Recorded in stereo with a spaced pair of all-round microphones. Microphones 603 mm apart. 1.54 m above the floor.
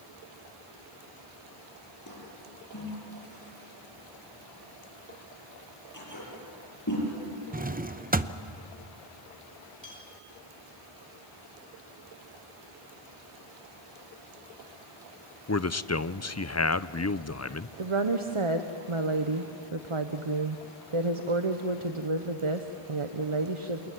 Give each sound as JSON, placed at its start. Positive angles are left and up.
{"t": 2.1, "sound": "a toilet flushing", "side_deg": 30, "distance_m": 7.0}
{"t": 7.5, "sound": "a drawer", "side_deg": -15, "distance_m": 0.6}
{"t": 9.8, "sound": "a bell", "side_deg": -45, "distance_m": 9.0}
{"t": 15.5, "sound": "a man speaking", "side_deg": 25, "distance_m": 0.6}
{"t": 17.8, "sound": "a woman speaking", "side_deg": -55, "distance_m": 1.0}